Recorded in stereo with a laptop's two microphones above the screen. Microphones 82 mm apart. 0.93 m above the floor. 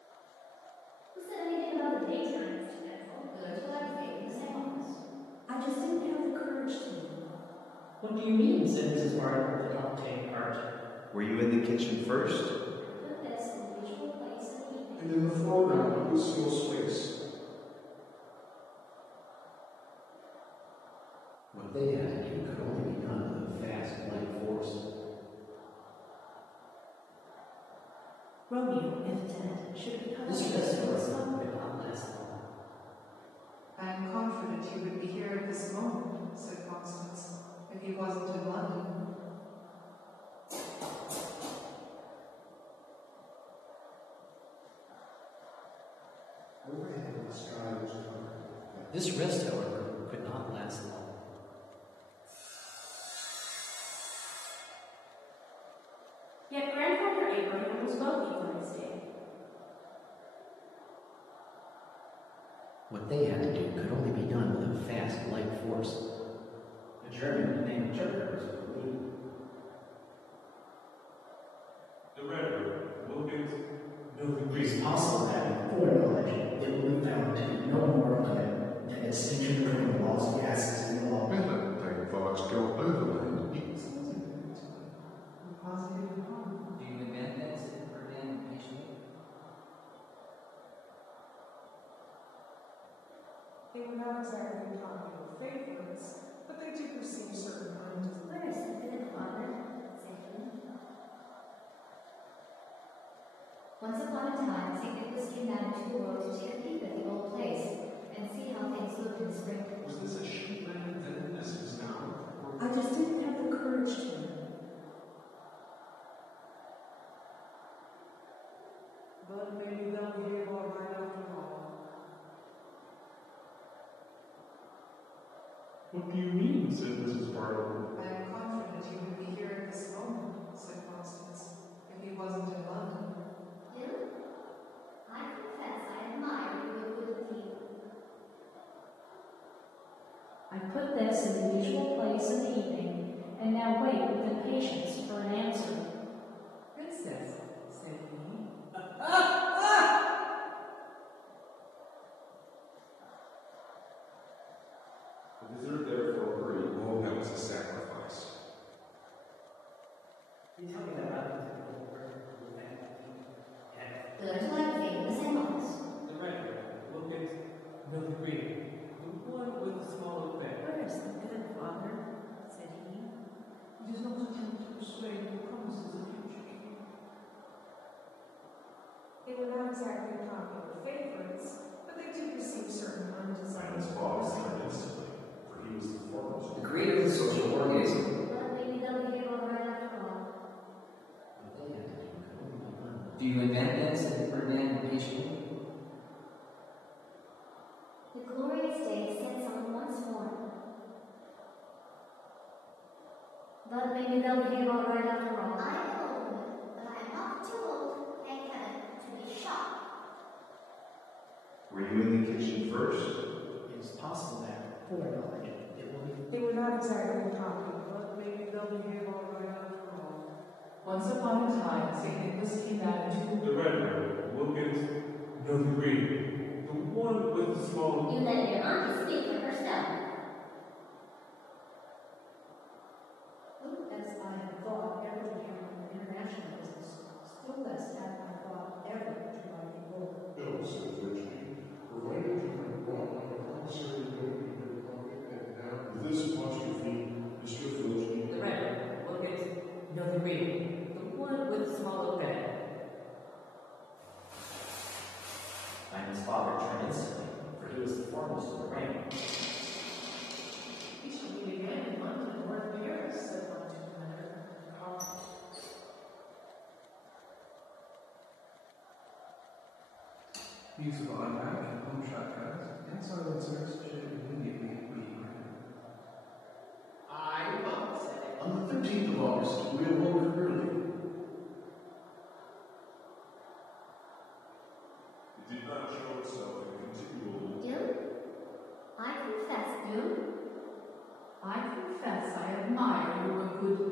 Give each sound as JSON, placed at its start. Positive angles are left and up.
{"t": 1.1, "sound": "a woman speaking", "side_deg": -65, "distance_m": 1.5}
{"t": 3.3, "sound": "a woman speaking", "side_deg": -75, "distance_m": 1.6}
{"t": 5.5, "sound": "a woman speaking", "side_deg": -20, "distance_m": 0.9}
{"t": 8.0, "sound": "a man speaking", "side_deg": -65, "distance_m": 0.8}
{"t": 11.1, "sound": "a man speaking", "side_deg": 5, "distance_m": 0.6}
{"t": 12.8, "sound": "a woman speaking", "side_deg": -15, "distance_m": 1.8}
{"t": 15.0, "sound": "a woman speaking", "side_deg": -15, "distance_m": 2.0}
{"t": 21.5, "sound": "a man speaking", "side_deg": 40, "distance_m": 0.9}
{"t": 28.5, "sound": "a woman speaking", "side_deg": 10, "distance_m": 0.6}
{"t": 30.2, "sound": "a man speaking", "side_deg": 65, "distance_m": 1.2}
{"t": 33.8, "sound": "a woman speaking", "side_deg": -40, "distance_m": 1.1}
{"t": 40.5, "sound": "running footsteps", "side_deg": -35, "distance_m": 1.1}
{"t": 46.6, "sound": "a man speaking", "side_deg": -50, "distance_m": 1.0}
{"t": 48.9, "sound": "a man speaking", "side_deg": 0, "distance_m": 0.6}
{"t": 52.3, "sound": "sawing", "side_deg": -30, "distance_m": 1.1}
{"t": 56.5, "sound": "a woman speaking", "side_deg": 20, "distance_m": 1.2}
{"t": 62.9, "sound": "a man speaking", "side_deg": 0, "distance_m": 0.6}
{"t": 67.0, "sound": "a man speaking", "side_deg": 5, "distance_m": 1.4}
{"t": 72.2, "sound": "a man speaking", "side_deg": 0, "distance_m": 1.9}
{"t": 74.5, "sound": "a man speaking", "side_deg": -60, "distance_m": 0.9}
{"t": 81.3, "sound": "a man speaking", "side_deg": -15, "distance_m": 0.5}
{"t": 83.7, "sound": "a woman speaking", "side_deg": -50, "distance_m": 1.4}
{"t": 86.8, "sound": "a man speaking", "side_deg": -15, "distance_m": 0.5}
{"t": 93.7, "sound": "a woman speaking", "side_deg": 65, "distance_m": 0.6}
{"t": 98.3, "sound": "a woman speaking", "side_deg": 25, "distance_m": 1.3}
{"t": 103.8, "sound": "a woman speaking", "side_deg": -5, "distance_m": 0.6}
{"t": 109.8, "sound": "a man speaking", "side_deg": -15, "distance_m": 1.4}
{"t": 112.6, "sound": "a woman speaking", "side_deg": 40, "distance_m": 0.6}
{"t": 119.2, "sound": "a woman speaking", "side_deg": 35, "distance_m": 0.5}
{"t": 125.9, "sound": "a man speaking", "side_deg": -35, "distance_m": 0.9}
{"t": 128.0, "sound": "a woman speaking", "side_deg": 35, "distance_m": 0.8}
{"t": 133.7, "sound": "a woman speaking", "side_deg": -50, "distance_m": 0.9}
{"t": 140.5, "sound": "a woman speaking", "side_deg": 35, "distance_m": 0.6}
{"t": 146.8, "sound": "a woman speaking", "side_deg": -40, "distance_m": 0.7}
{"t": 148.7, "sound": "a scream", "side_deg": -30, "distance_m": 1.0}
{"t": 155.4, "sound": "a man speaking", "side_deg": -20, "distance_m": 0.6}
{"t": 156.8, "sound": "a man speaking", "side_deg": 45, "distance_m": 0.6}
{"t": 160.6, "sound": "a man speaking", "side_deg": 60, "distance_m": 2.0}
{"t": 164.2, "sound": "a woman speaking", "side_deg": -60, "distance_m": 1.3}
{"t": 166.1, "sound": "a man speaking", "side_deg": -60, "distance_m": 0.6}
{"t": 170.6, "sound": "a woman speaking", "side_deg": 0, "distance_m": 0.6}
{"t": 173.8, "sound": "a woman speaking", "side_deg": -40, "distance_m": 1.6}
{"t": 179.3, "sound": "a woman speaking", "side_deg": 40, "distance_m": 1.9}
{"t": 183.5, "sound": "a man speaking", "side_deg": 50, "distance_m": 1.7}
{"t": 186.6, "sound": "a man speaking", "side_deg": -45, "distance_m": 0.9}
{"t": 188.2, "sound": "a woman speaking", "side_deg": -50, "distance_m": 0.5}
{"t": 191.3, "sound": "a man speaking", "side_deg": -65, "distance_m": 1.5}
{"t": 193.2, "sound": "a man speaking", "side_deg": 55, "distance_m": 0.7}
{"t": 198.1, "sound": "a woman speaking", "side_deg": -50, "distance_m": 0.6}
{"t": 203.7, "sound": "a woman speaking", "side_deg": 25, "distance_m": 0.9}
{"t": 205.6, "sound": "a woman speaking", "side_deg": -35, "distance_m": 0.8}
{"t": 211.7, "sound": "a man speaking", "side_deg": -35, "distance_m": 1.1}
{"t": 213.7, "sound": "a man speaking", "side_deg": 0, "distance_m": 0.6}
{"t": 216.3, "sound": "a woman speaking", "side_deg": 50, "distance_m": 0.7}
{"t": 217.8, "sound": "a woman speaking", "side_deg": 35, "distance_m": 0.6}
{"t": 220.8, "sound": "a woman speaking", "side_deg": -45, "distance_m": 2.0}
{"t": 223.4, "sound": "a man speaking", "side_deg": -10, "distance_m": 1.8}
{"t": 228.1, "sound": "a woman speaking", "side_deg": -25, "distance_m": 1.7}
{"t": 233.6, "sound": "a woman speaking", "side_deg": 45, "distance_m": 1.0}
{"t": 240.3, "sound": "a man speaking", "side_deg": 40, "distance_m": 1.1}
{"t": 245.9, "sound": "a man speaking", "side_deg": 45, "distance_m": 1.1}
{"t": 248.3, "sound": "a man speaking", "side_deg": 40, "distance_m": 0.7}
{"t": 254.0, "sound": "crumpling", "side_deg": 20, "distance_m": 1.9}
{"t": 255.9, "sound": "a man speaking", "side_deg": -5, "distance_m": 1.6}
{"t": 259.1, "sound": "frying", "side_deg": 75, "distance_m": 0.6}
{"t": 261.0, "sound": "a woman speaking", "side_deg": 55, "distance_m": 1.4}
{"t": 265.0, "sound": "a squeak", "side_deg": 0, "distance_m": 1.4}
{"t": 270.8, "sound": "a man speaking", "side_deg": -30, "distance_m": 0.5}
{"t": 277.1, "sound": "a woman speaking", "side_deg": -15, "distance_m": 0.8}
{"t": 278.4, "sound": "a man speaking", "side_deg": -30, "distance_m": 1.6}
{"t": 285.4, "sound": "a man speaking", "side_deg": 45, "distance_m": 1.1}
{"t": 287.6, "sound": "a woman speaking", "side_deg": 60, "distance_m": 0.6}
{"t": 289.8, "sound": "a woman speaking", "side_deg": -30, "distance_m": 0.7}